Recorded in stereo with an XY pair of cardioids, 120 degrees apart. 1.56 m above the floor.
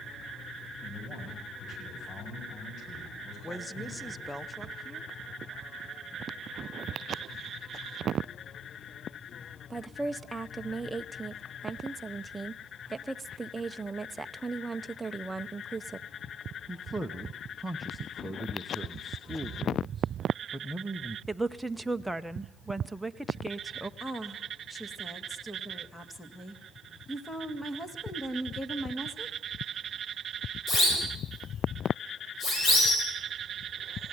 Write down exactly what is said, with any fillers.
Was Missus Beltrup here? By the first act of May eighteenth, nineteen seventeen, it fixed the age limits at twenty-one to thirty-one inclusive. He flirted, consciously flirted with certain schoolgirls, but never even... It looked into a garden, whence a wicket gate opened. Ah, she said, still very absently. You found my husband and gave him my message?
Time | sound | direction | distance
0.8 | a man speaking | 40° left | 8 m
3.4 | a woman speaking | 5° left | 0.9 m
9.7 | a woman speaking | 10° right | 0.8 m
16.7 | a man speaking | 5° right | 1.2 m
21.3 | a woman speaking | 5° right | 1.0 m
24.0 | a woman speaking | 10° left | 2.5 m
30.7 | a siren | 40° left | 7.5 m